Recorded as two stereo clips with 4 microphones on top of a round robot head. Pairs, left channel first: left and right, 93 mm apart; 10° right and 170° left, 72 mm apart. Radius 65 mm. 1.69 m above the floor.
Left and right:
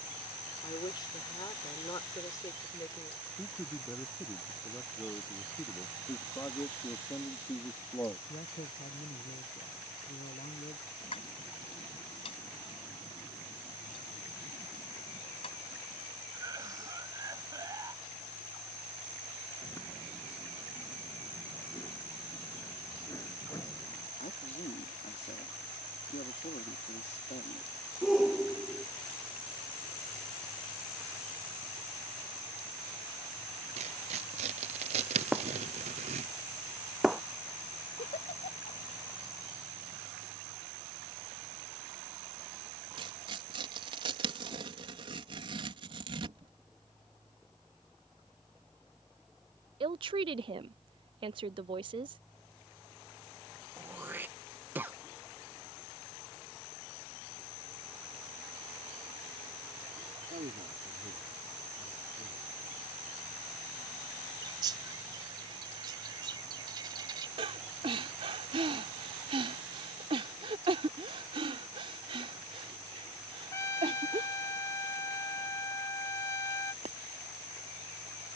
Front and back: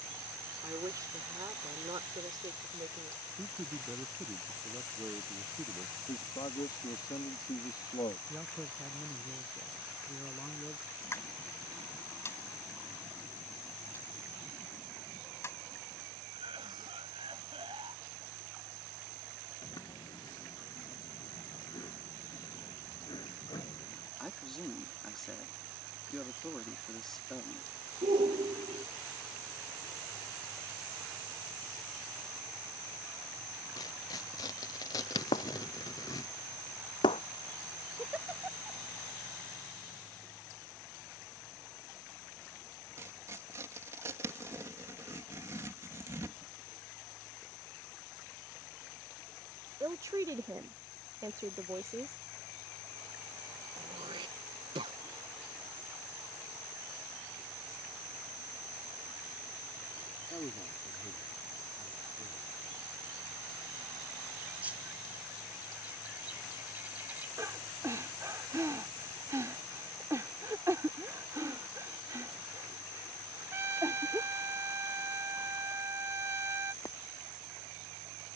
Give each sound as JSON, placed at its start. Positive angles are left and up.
{"t": 0.6, "sound": "a woman speaking", "azimuth_deg": 130}
{"t": 3.4, "sound": "a man speaking", "azimuth_deg": 150}
{"t": 6.1, "sound": "a man speaking", "azimuth_deg": 20}
{"t": 8.3, "sound": "a man speaking", "azimuth_deg": 75}
{"t": 11.0, "sound": "a pop", "azimuth_deg": 45}
{"t": 16.3, "sound": "a cough", "azimuth_deg": -145}
{"t": 19.6, "sound": "a sliding door", "azimuth_deg": 20}
{"t": 24.2, "sound": "a man speaking", "azimuth_deg": 75}
{"t": 28.0, "sound": "a shout", "azimuth_deg": 180}
{"t": 33.8, "sound": "tearing paper", "azimuth_deg": -65}
{"t": 35.3, "sound": "breaking glass", "azimuth_deg": -5}
{"t": 38.0, "sound": "a giggle", "azimuth_deg": 100}
{"t": 43.0, "sound": "tearing paper", "azimuth_deg": -125}
{"t": 49.8, "sound": "a woman speaking", "azimuth_deg": -125}
{"t": 53.8, "sound": "throat clearing", "azimuth_deg": -160}
{"t": 60.3, "sound": "a man speaking", "azimuth_deg": -75}
{"t": 64.4, "sound": "a bird", "azimuth_deg": -115}
{"t": 67.4, "sound": "breathing", "azimuth_deg": -120}
{"t": 73.5, "sound": "a trumpet", "azimuth_deg": 135}
{"t": 76.8, "sound": "breaking glass", "azimuth_deg": -70}